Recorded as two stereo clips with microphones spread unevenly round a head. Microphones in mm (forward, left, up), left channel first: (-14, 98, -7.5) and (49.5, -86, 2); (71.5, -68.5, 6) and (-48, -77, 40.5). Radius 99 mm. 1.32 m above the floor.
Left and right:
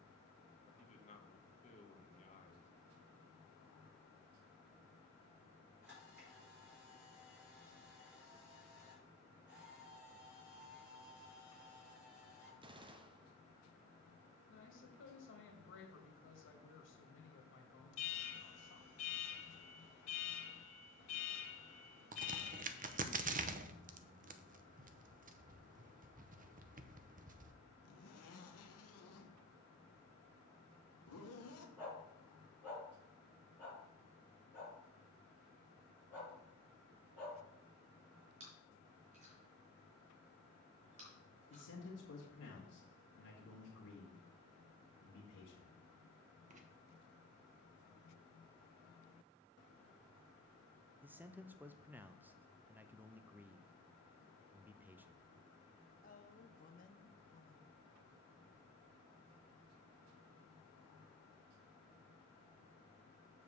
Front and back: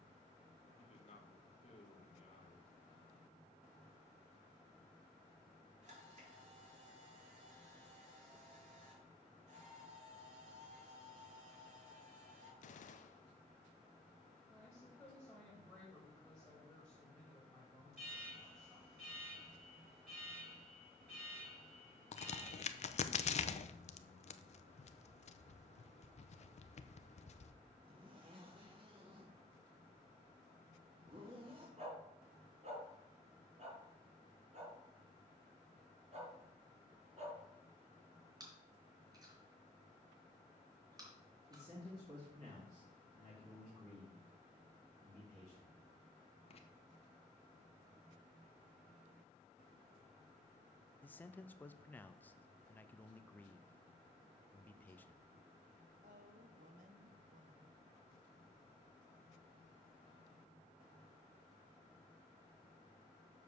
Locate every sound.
0.7 s a man speaking: 55° left, 1.5 m
5.8 s a camera shutter: 155° right, 4.5 m
12.6 s a gunshot: 10° right, 0.8 m
14.5 s a woman speaking: 85° left, 2.5 m
17.9 s an alarm: 100° left, 2.5 m
22.1 s a crack: 20° right, 0.7 m
27.8 s a zipper: 120° left, 1.1 m
31.8 s a dog barking: 155° right, 4.5 m
38.4 s chewing: 125° right, 3.5 m
41.5 s a man speaking: 120° left, 2 m
46.5 s writing: 30° right, 1.2 m
51.0 s a man speaking: 5° left, 0.5 m
56.0 s a woman speaking: 160° left, 0.8 m